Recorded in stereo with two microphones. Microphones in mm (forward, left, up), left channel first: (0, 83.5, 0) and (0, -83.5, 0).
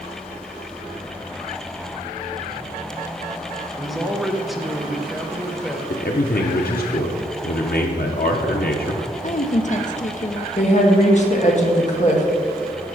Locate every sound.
3.8 s a man speaking: centre (ahead or behind), 0.8 m
5.9 s a man speaking: 65° left (ahead or behind), 0.7 m
9.2 s a woman speaking: 50° left (ahead or behind), 0.6 m
10.6 s a woman speaking: 45° left (ahead or behind), 1.4 m